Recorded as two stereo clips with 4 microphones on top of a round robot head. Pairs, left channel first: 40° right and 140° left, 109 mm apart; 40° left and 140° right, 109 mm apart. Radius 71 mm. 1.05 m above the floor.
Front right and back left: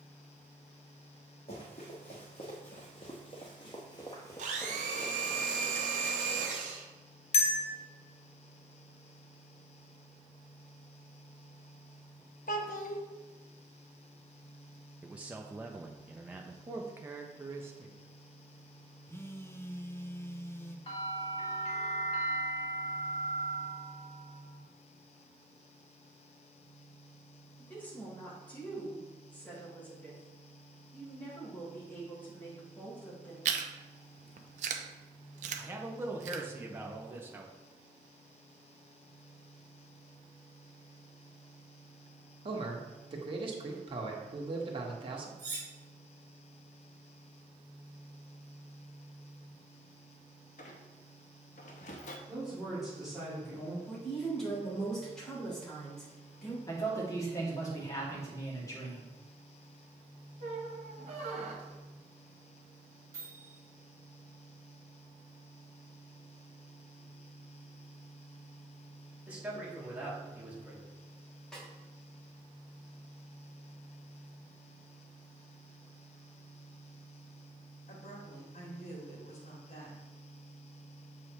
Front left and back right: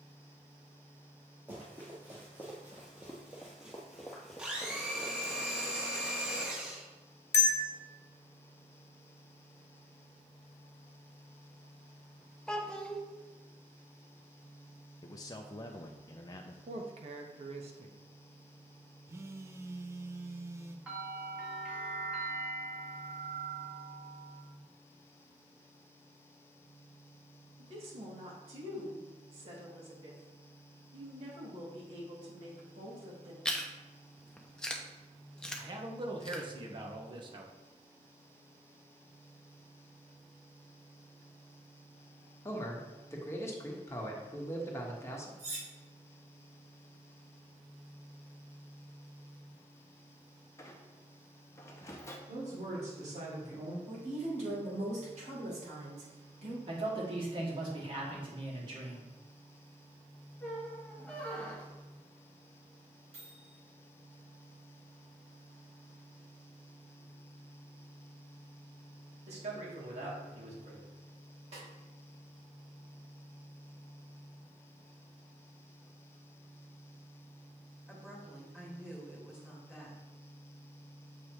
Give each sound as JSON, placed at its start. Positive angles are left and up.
{"t": 1.5, "sound": "running footsteps", "azimuth_deg": -70, "distance_m": 2.0}
{"t": 4.4, "sound": "a blender", "azimuth_deg": 140, "distance_m": 1.1}
{"t": 7.3, "sound": "a bell", "azimuth_deg": -25, "distance_m": 1.0}
{"t": 12.5, "sound": "a child speaking", "azimuth_deg": -45, "distance_m": 0.7}
{"t": 15.0, "sound": "a man speaking", "azimuth_deg": 70, "distance_m": 0.5}
{"t": 16.7, "sound": "a man speaking", "azimuth_deg": -155, "distance_m": 1.0}
{"t": 19.1, "sound": "a phone buzzing", "azimuth_deg": -90, "distance_m": 0.5}
{"t": 20.9, "sound": "a bell", "azimuth_deg": -65, "distance_m": 2.0}
{"t": 27.6, "sound": "a woman speaking", "azimuth_deg": -115, "distance_m": 2.5}
{"t": 33.5, "sound": "chewing", "azimuth_deg": 125, "distance_m": 0.6}
{"t": 35.6, "sound": "a man speaking", "azimuth_deg": -155, "distance_m": 1.2}
{"t": 42.5, "sound": "a man speaking", "azimuth_deg": 105, "distance_m": 1.3}
{"t": 45.4, "sound": "cutlery clinking", "azimuth_deg": -165, "distance_m": 3.0}
{"t": 50.6, "sound": "a squeak", "azimuth_deg": -25, "distance_m": 0.7}
{"t": 52.3, "sound": "a woman speaking", "azimuth_deg": -130, "distance_m": 2.5}
{"t": 53.9, "sound": "a woman speaking", "azimuth_deg": -125, "distance_m": 3.0}
{"t": 56.7, "sound": "a man speaking", "azimuth_deg": -100, "distance_m": 2.0}
{"t": 60.4, "sound": "a squeak", "azimuth_deg": 115, "distance_m": 1.5}
{"t": 63.1, "sound": "a microwave", "azimuth_deg": -160, "distance_m": 2.5}
{"t": 69.3, "sound": "a man speaking", "azimuth_deg": -145, "distance_m": 2.5}
{"t": 71.5, "sound": "a snare drum", "azimuth_deg": -120, "distance_m": 2.5}
{"t": 77.9, "sound": "a woman speaking", "azimuth_deg": -55, "distance_m": 2.5}